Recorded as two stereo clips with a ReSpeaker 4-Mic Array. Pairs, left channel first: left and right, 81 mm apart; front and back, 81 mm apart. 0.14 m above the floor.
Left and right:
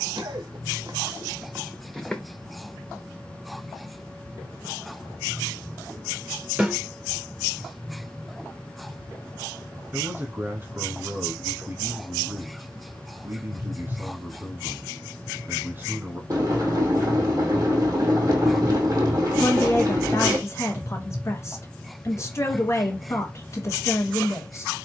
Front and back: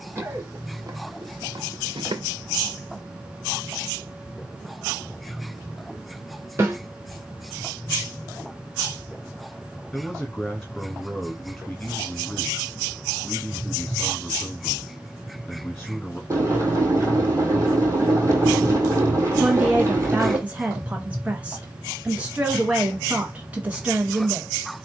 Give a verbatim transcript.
There was a grass-grown road which we easily reached, leading through these somber buildings, and we soon arrived. Juan Diego bowed his head upon his breast, and strode away in thought to the stern windows.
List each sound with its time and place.
0.1 s running footsteps: 120° right, 1.9 m; by 2.2 s 165° left, 1.0 m
6.6 s a snare drum: 155° right, 2 m
9.9 s a man speaking: 75° right, 1.6 m
16.3 s boiling: 130° right, 2 m
19.4 s a woman speaking: 120° left, 1.4 m